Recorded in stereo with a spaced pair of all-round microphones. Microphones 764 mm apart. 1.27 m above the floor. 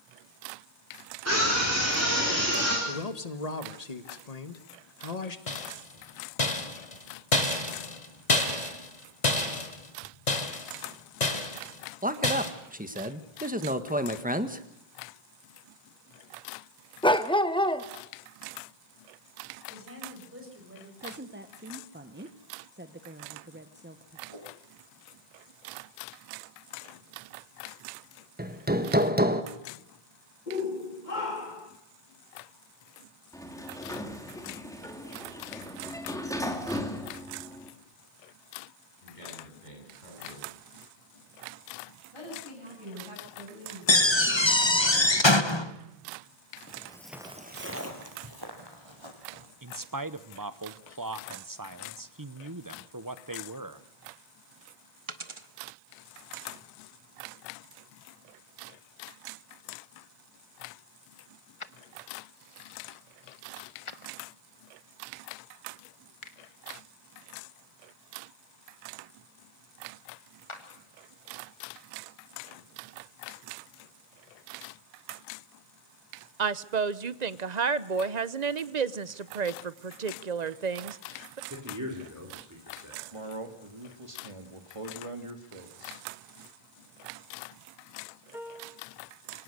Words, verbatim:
"Whelps and robbers," he exclaimed. "How I sh "Lock it up," she said. "This is no toy, my friends." "Doesn't that seem funny?" said the girl with the red silk hat. In spite of muffled cloth and silence, he knew them for what they were. "I suppose you think a hired boy hasn't any business to pray for particular things." Fifty years ago, the speaker said. "Tomorrow, a ruthless hand will close around your throats."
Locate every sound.
1.2 s a scream: 20° right (ahead or behind), 5 m; by 2.8 s 15° right (ahead or behind), 3.5 m
2.9 s a man speaking: 50° left (ahead or behind), 1.4 m
5.5 s a rattle: 55° left (ahead or behind), 1.7 m
12.0 s a man speaking: 10° right (ahead or behind), 1.5 m
17.0 s a dog barking: 5° left (ahead or behind), 0.7 m
19.7 s a woman speaking: 15° right (ahead or behind), 6.5 m
21.0 s a woman speaking: 15° right (ahead or behind), 1.1 m
24.3 s a whoosh: 30° right (ahead or behind), 8.5 m
28.4 s hammering: 10° right (ahead or behind), 1.1 m
30.5 s a shout: 65° left (ahead or behind), 1.8 m
33.3 s a sliding door: 5° left (ahead or behind), 2.5 m
39.0 s a man speaking: 65° left (ahead or behind), 9 m
42.1 s a woman speaking: 35° right (ahead or behind), 8.5 m
43.9 s a door slam: 35° left (ahead or behind), 0.8 m
46.7 s footsteps: 10° left (ahead or behind), 1.7 m; by 49.5 s 40° right (ahead or behind), 3.5 m
49.6 s a man speaking: 25° right (ahead or behind), 1.0 m
55.1 s a dropped coin: 40° right (ahead or behind), 1.0 m
61.6 s keys jangling: 40° left (ahead or behind), 0.8 m
66.2 s a finger snap: 85° left, 1.9 m
70.5 s a clap: 35° left (ahead or behind), 2.5 m
76.4 s a woman speaking: 60° right (ahead or behind), 0.9 m
81.5 s a man speaking: 20° right (ahead or behind), 3 m
83.1 s a man speaking: 40° right (ahead or behind), 2.5 m
88.3 s a piano: centre (ahead or behind), 1.6 m